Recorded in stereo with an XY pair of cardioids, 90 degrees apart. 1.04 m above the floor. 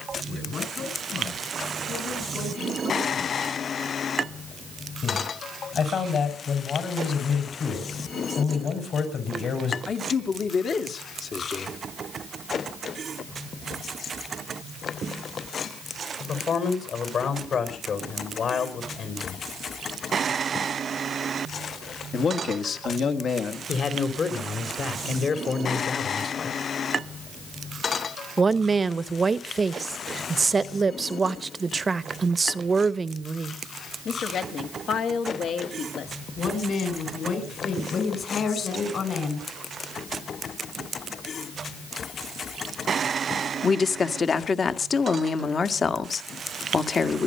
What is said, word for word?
Where my coat I found that when water was admitted to it, only one-fourth of the air was... I do believe it is, says Jane. The performance of a brown thrush drove him wild with envy. In one case, a young man... He had no burden on his back, and therefore no doubt in his heart. One man with white face and set lips watched the track unswervingly. Mister Redling filed away heedless. One man with white face, William's hair stood on end. We discussed it after that, still only among ourselves, while Terry was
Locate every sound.
0.3 s a man speaking: 60° left, 8 m
5.0 s a man speaking: 60° left, 5.5 m
9.9 s a man speaking: 60° left, 2.5 m
16.2 s a man speaking: 65° left, 5 m
22.1 s a man speaking: 65° left, 2.0 m
23.7 s a man speaking: 50° left, 3 m
28.4 s a woman speaking: 35° right, 1.0 m
34.0 s a woman speaking: 70° left, 2 m
36.4 s a woman speaking: 70° left, 8 m
37.9 s a woman speaking: 55° left, 5 m
43.6 s a woman speaking: 45° left, 1.5 m